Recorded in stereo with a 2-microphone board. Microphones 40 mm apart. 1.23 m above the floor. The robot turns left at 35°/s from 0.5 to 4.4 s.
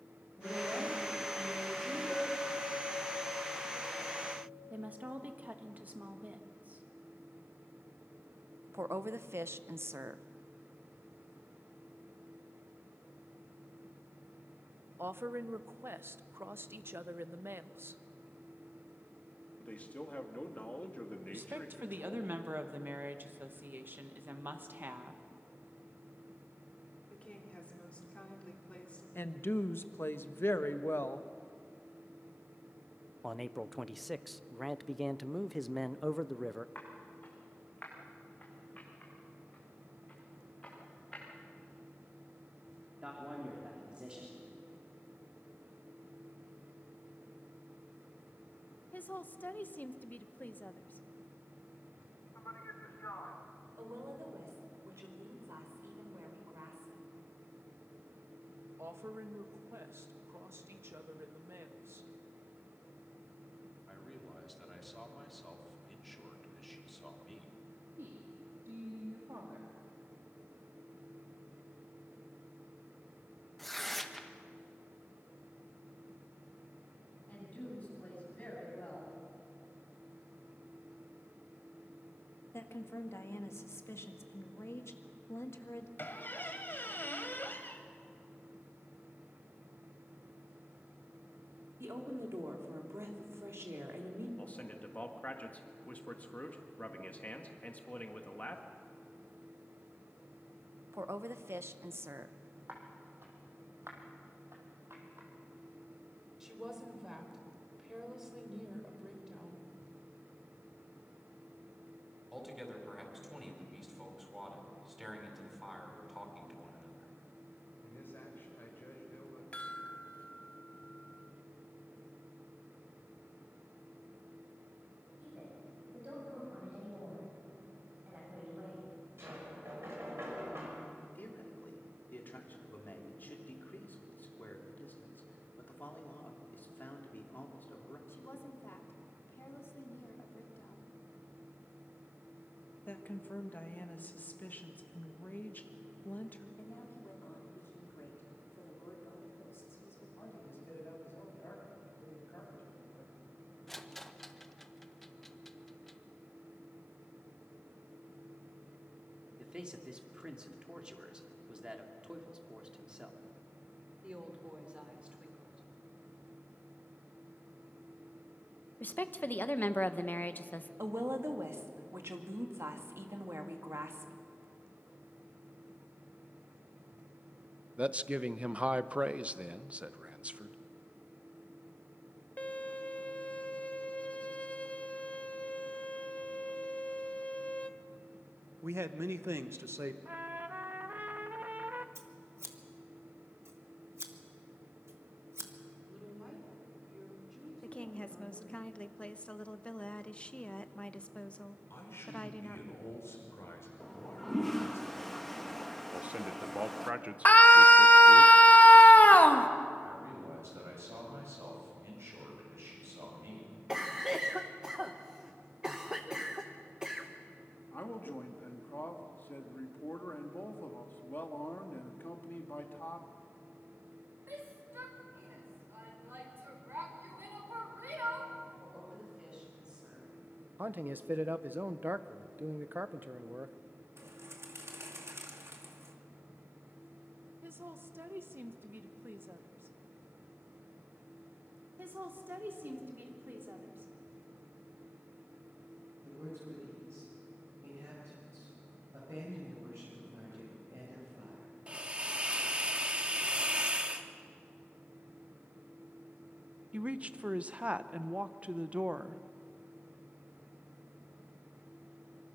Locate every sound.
0.4 s a woman speaking: 50° left, 6.5 m; by 2.0 s 5° right, 6.5 m
2.1 s a clink: 150° left, 7.5 m; by 5.2 s 70° left, 7.5 m
4.7 s a woman speaking: 40° right (ahead or behind), 1.5 m
8.7 s a woman speaking: 70° right (ahead or behind), 0.7 m
15.0 s a woman speaking: 60° right (ahead or behind), 0.7 m
19.6 s a man speaking: 35° left (ahead or behind), 2 m
21.3 s a woman speaking: 50° right (ahead or behind), 1.5 m
27.1 s a woman speaking: 30° left (ahead or behind), 3 m
29.1 s a woman speaking: 60° left (ahead or behind), 1.0 m
33.2 s a man speaking: centre (ahead or behind), 0.5 m
36.8 s footsteps: 45° left (ahead or behind), 5.5 m; by 41.2 s 25° left (ahead or behind), 8 m
43.0 s a man speaking: 25° right (ahead or behind), 3 m
48.9 s a woman speaking: 40° left (ahead or behind), 0.9 m
52.4 s a man speaking: 75° left (ahead or behind), 3.5 m
53.8 s a woman speaking: 90° right, 4.5 m
58.8 s a woman speaking: 70° right (ahead or behind), 1.8 m
63.9 s a man speaking: centre (ahead or behind), 3 m
68.0 s a woman speaking: 80° right, 2 m
73.6 s tearing paper: 5° left (ahead or behind), 1.4 m
77.3 s a woman speaking: 35° left (ahead or behind), 9 m
82.5 s a woman speaking: 85° left, 1.8 m
86.0 s a squeak: 55° left (ahead or behind), 1.8 m
91.8 s a woman speaking: 85° right, 3 m
94.4 s a man speaking: 35° left (ahead or behind), 1.6 m
100.9 s a woman speaking: 70° right (ahead or behind), 1.0 m
102.7 s footsteps: 55° right (ahead or behind), 3.5 m; by 105.3 s 65° right (ahead or behind), 3 m
106.4 s a woman speaking: 15° right (ahead or behind), 4 m
112.3 s a man speaking: 5° right (ahead or behind), 5 m
117.8 s a man speaking: 55° left (ahead or behind), 5.5 m
119.5 s a chime: 30° left (ahead or behind), 2 m
125.2 s a woman speaking: 40° right (ahead or behind), 8.5 m
129.2 s knocking: 70° right (ahead or behind), 6 m
131.2 s a man speaking: 45° left (ahead or behind), 3 m
138.1 s a woman speaking: 60° left (ahead or behind), 2.5 m
142.9 s a woman speaking: 45° left (ahead or behind), 1.9 m
146.6 s a woman speaking: 70° left (ahead or behind), 3 m
150.2 s a man speaking: 60° left (ahead or behind), 7 m
153.7 s a rattle: 5° left (ahead or behind), 1.0 m
159.4 s a man speaking: 20° right (ahead or behind), 2.5 m
164.0 s a woman speaking: 30° right (ahead or behind), 3.5 m
168.8 s a woman speaking: 45° left (ahead or behind), 1.0 m
170.8 s a woman speaking: 80° right, 2 m
177.8 s a man speaking: 30° right (ahead or behind), 0.6 m
182.4 s a violin: 30° left (ahead or behind), 0.8 m
188.6 s a man speaking: 75° right (ahead or behind), 0.9 m
190.1 s a trumpet: 45° right (ahead or behind), 0.9 m
191.9 s scissors: 80° right, 1.6 m
195.9 s a woman speaking: 5° right (ahead or behind), 4.5 m
197.6 s a woman speaking: 25° left (ahead or behind), 0.9 m
201.7 s a man speaking: 80° left, 5.5 m
203.8 s a toilet flushing: 5° left (ahead or behind), 1.5 m
205.9 s a man speaking: 35° right (ahead or behind), 0.7 m
207.2 s a scream: 40° left (ahead or behind), 1.8 m
209.8 s a man speaking: 85° right, 8.5 m
213.7 s a cough: 15° right (ahead or behind), 1.2 m
217.7 s a man speaking: 50° left (ahead or behind), 1.7 m
224.3 s a shout: 60° right (ahead or behind), 5 m
228.6 s a woman speaking: 20° right (ahead or behind), 6.5 m
230.6 s a man speaking: 45° right (ahead or behind), 0.8 m
234.0 s a bird: 85° right, 2 m
237.4 s a woman speaking: 55° right (ahead or behind), 1.1 m
241.8 s a woman speaking: 50° right (ahead or behind), 3 m
246.0 s a man speaking: 85° right, 5.5 m
251.7 s a hiss: 30° right (ahead or behind), 1.4 m
256.7 s a woman speaking: 30° right (ahead or behind), 0.7 m